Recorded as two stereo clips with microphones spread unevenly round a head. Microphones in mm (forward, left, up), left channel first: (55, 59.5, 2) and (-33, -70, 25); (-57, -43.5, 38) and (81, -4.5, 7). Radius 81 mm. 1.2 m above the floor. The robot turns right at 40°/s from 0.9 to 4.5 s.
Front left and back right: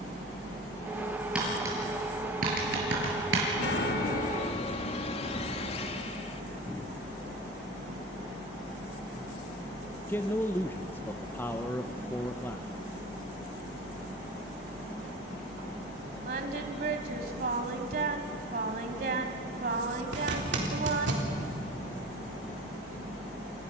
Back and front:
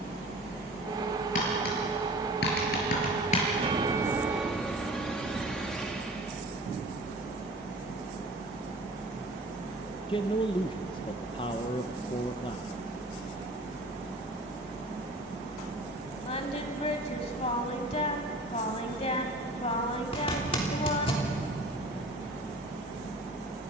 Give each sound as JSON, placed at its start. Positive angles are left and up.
{"t": 1.4, "sound": "tapping", "azimuth_deg": 155, "distance_m": 6.0}
{"t": 3.6, "sound": "a chime", "azimuth_deg": 75, "distance_m": 1.1}
{"t": 10.1, "sound": "a man speaking", "azimuth_deg": 135, "distance_m": 0.7}
{"t": 16.2, "sound": "singing", "azimuth_deg": -135, "distance_m": 1.8}
{"t": 20.1, "sound": "a zipper", "azimuth_deg": -110, "distance_m": 4.0}